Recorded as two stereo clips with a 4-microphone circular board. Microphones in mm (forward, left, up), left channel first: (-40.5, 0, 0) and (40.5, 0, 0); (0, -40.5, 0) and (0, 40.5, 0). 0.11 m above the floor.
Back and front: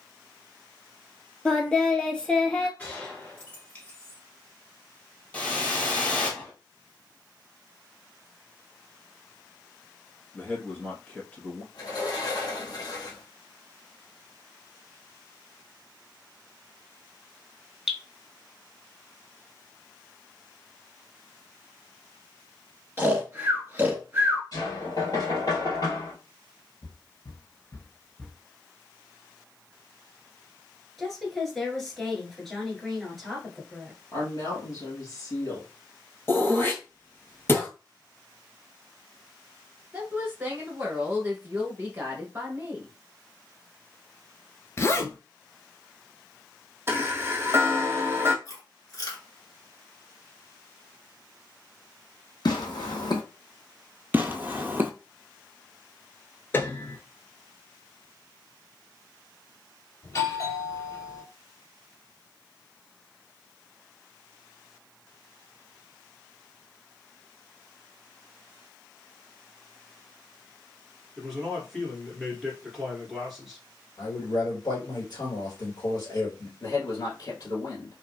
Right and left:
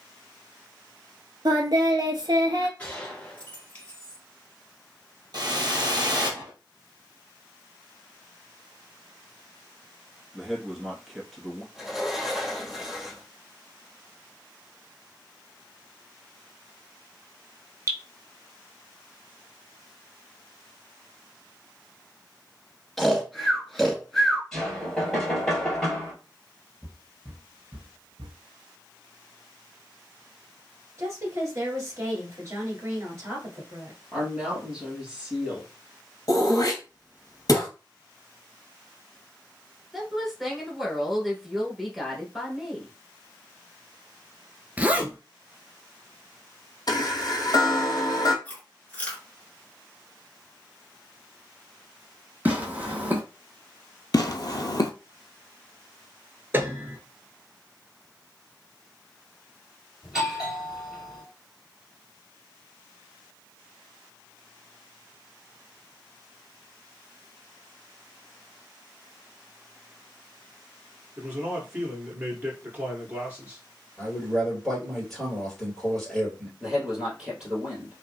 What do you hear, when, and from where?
1.4 s singing: 105° left, 0.7 m
2.8 s a gunshot: 140° right, 1.5 m
5.3 s a whoosh: 110° left, 1.2 m
10.3 s a man speaking: 175° left, 1.3 m
11.7 s a sliding door: 170° left, 1.9 m
17.9 s dripping: 85° left, 0.8 m
23.0 s snoring: 5° right, 1.5 m
24.5 s knocking: 175° right, 2 m
26.8 s footsteps: 160° left, 1.3 m; by 28.4 s 80° left, 0.6 m
31.0 s a woman speaking: 95° left, 1.5 m
34.1 s a woman speaking: 160° left, 1.8 m
36.3 s throat clearing: 120° right, 1.2 m
39.9 s a woman speaking: 10° left, 1.1 m
44.8 s a zipper: 150° left, 0.5 m
46.9 s a chime: 60° right, 0.8 m
48.5 s chewing: 160° right, 2.5 m
52.5 s tearing paper: 155° left, 1.5 m
54.1 s tearing paper: 60° right, 0.6 m
56.5 s a piano: 135° left, 0.6 m
60.0 s a doorbell: 170° left, 2.5 m
71.2 s a man speaking: 90° left, 1.4 m
74.0 s a man speaking: 175° right, 2 m
76.6 s a man speaking: 165° left, 2 m